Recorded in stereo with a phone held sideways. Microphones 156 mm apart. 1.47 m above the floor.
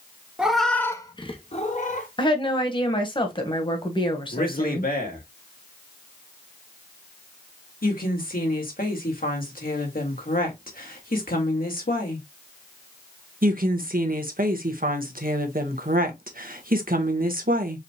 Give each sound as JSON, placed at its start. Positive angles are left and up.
{"t": 0.4, "sound": "a cat meowing", "side_deg": -5, "distance_m": 1.0}
{"t": 2.2, "sound": "a woman speaking", "side_deg": 30, "distance_m": 1.6}
{"t": 4.3, "sound": "a man speaking", "side_deg": 65, "distance_m": 2.0}
{"t": 7.8, "sound": "a woman speaking", "side_deg": 65, "distance_m": 2.0}
{"t": 13.4, "sound": "a woman speaking", "side_deg": -65, "distance_m": 1.4}